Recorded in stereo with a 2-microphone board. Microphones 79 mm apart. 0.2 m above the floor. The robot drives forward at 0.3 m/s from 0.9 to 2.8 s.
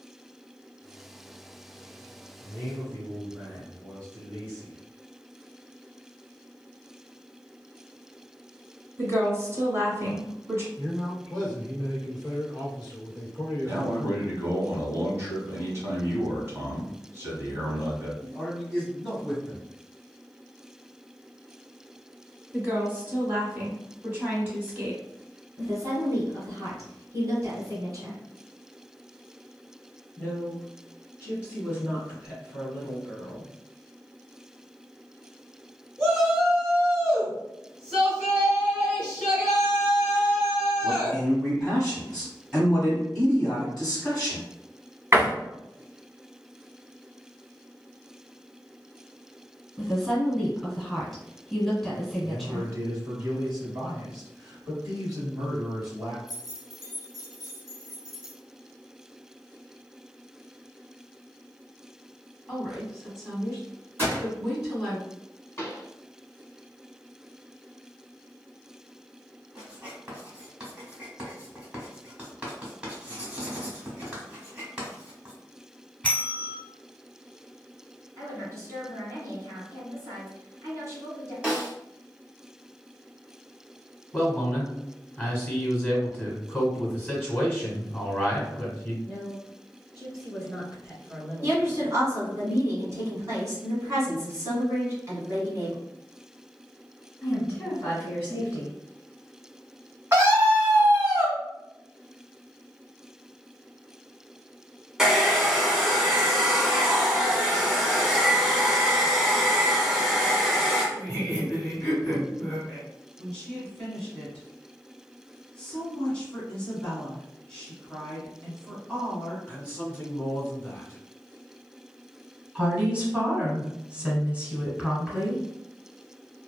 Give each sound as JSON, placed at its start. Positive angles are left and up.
{"t": 2.4, "sound": "a man speaking", "side_deg": -30, "distance_m": 1.2}
{"t": 9.0, "sound": "a woman speaking", "side_deg": -35, "distance_m": 1.2}
{"t": 10.8, "sound": "a man speaking", "side_deg": -20, "distance_m": 1.9}
{"t": 13.7, "sound": "a man speaking", "side_deg": -30, "distance_m": 1.5}
{"t": 18.2, "sound": "a man speaking", "side_deg": 15, "distance_m": 1.2}
{"t": 22.5, "sound": "a woman speaking", "side_deg": -20, "distance_m": 1.0}
{"t": 25.6, "sound": "a woman speaking", "side_deg": -45, "distance_m": 1.9}
{"t": 30.2, "sound": "a woman speaking", "side_deg": -20, "distance_m": 1.5}
{"t": 36.0, "sound": "a shout", "side_deg": -10, "distance_m": 1.6}
{"t": 40.8, "sound": "a man speaking", "side_deg": 10, "distance_m": 1.5}
{"t": 45.1, "sound": "a door slam", "side_deg": -35, "distance_m": 0.9}
{"t": 49.8, "sound": "a woman speaking", "side_deg": 5, "distance_m": 1.3}
{"t": 52.2, "sound": "a man speaking", "side_deg": -30, "distance_m": 1.8}
{"t": 56.3, "sound": "keys jangling", "side_deg": -55, "distance_m": 1.3}
{"t": 62.5, "sound": "a woman speaking", "side_deg": -5, "distance_m": 1.7}
{"t": 64.0, "sound": "a gunshot", "side_deg": -30, "distance_m": 1.8}
{"t": 65.6, "sound": "a pop", "side_deg": 35, "distance_m": 0.8}
{"t": 69.5, "sound": "writing", "side_deg": -15, "distance_m": 1.1}
{"t": 76.0, "sound": "a bell", "side_deg": 15, "distance_m": 0.5}
{"t": 78.2, "sound": "a woman speaking", "side_deg": -35, "distance_m": 1.7}
{"t": 81.4, "sound": "a snare drum", "side_deg": -15, "distance_m": 0.9}
{"t": 84.1, "sound": "a man speaking", "side_deg": 15, "distance_m": 1.3}
{"t": 89.0, "sound": "a woman speaking", "side_deg": 0, "distance_m": 1.8}
{"t": 91.4, "sound": "a woman speaking", "side_deg": -35, "distance_m": 1.4}
{"t": 97.2, "sound": "a woman speaking", "side_deg": 15, "distance_m": 1.9}
{"t": 100.1, "sound": "a scream", "side_deg": -30, "distance_m": 1.4}
{"t": 105.0, "sound": "a hair dryer", "side_deg": -10, "distance_m": 0.7}
{"t": 111.0, "sound": "laughter", "side_deg": 30, "distance_m": 1.6}
{"t": 113.2, "sound": "a woman speaking", "side_deg": 10, "distance_m": 1.4}
{"t": 119.5, "sound": "a man speaking", "side_deg": 20, "distance_m": 1.2}
{"t": 122.5, "sound": "a woman speaking", "side_deg": -15, "distance_m": 1.0}